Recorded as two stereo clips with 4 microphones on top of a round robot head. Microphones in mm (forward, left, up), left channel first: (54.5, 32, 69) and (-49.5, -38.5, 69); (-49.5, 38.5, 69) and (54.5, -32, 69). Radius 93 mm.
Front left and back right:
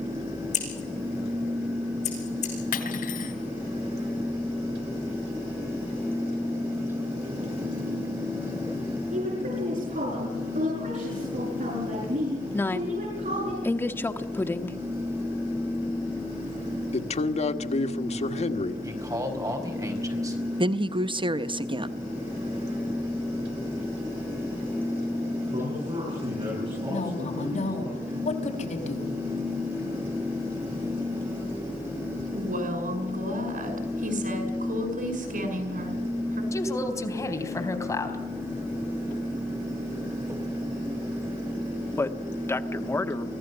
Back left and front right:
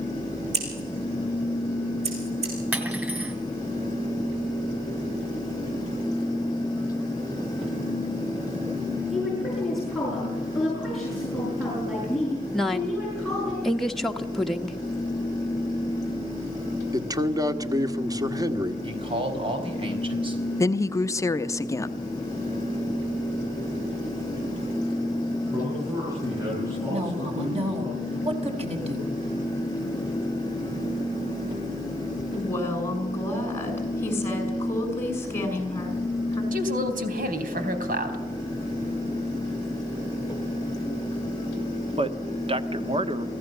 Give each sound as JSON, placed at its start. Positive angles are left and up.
{"t": 0.5, "sound": "scissors", "azimuth_deg": 5, "distance_m": 8.0}
{"t": 2.7, "sound": "cutlery clinking", "azimuth_deg": 45, "distance_m": 3.0}
{"t": 9.1, "sound": "a woman speaking", "azimuth_deg": -125, "distance_m": 7.5}
{"t": 12.5, "sound": "a woman speaking", "azimuth_deg": 65, "distance_m": 1.2}
{"t": 16.9, "sound": "a man speaking", "azimuth_deg": 25, "distance_m": 1.6}
{"t": 18.8, "sound": "a man speaking", "azimuth_deg": -80, "distance_m": 4.5}
{"t": 20.6, "sound": "a woman speaking", "azimuth_deg": -160, "distance_m": 0.8}
{"t": 25.5, "sound": "a man speaking", "azimuth_deg": -100, "distance_m": 8.5}
{"t": 26.9, "sound": "a woman speaking", "azimuth_deg": 5, "distance_m": 5.0}
{"t": 32.4, "sound": "a woman speaking", "azimuth_deg": -140, "distance_m": 6.5}
{"t": 36.5, "sound": "a woman speaking", "azimuth_deg": -35, "distance_m": 3.5}
{"t": 42.0, "sound": "a man speaking", "azimuth_deg": -30, "distance_m": 1.6}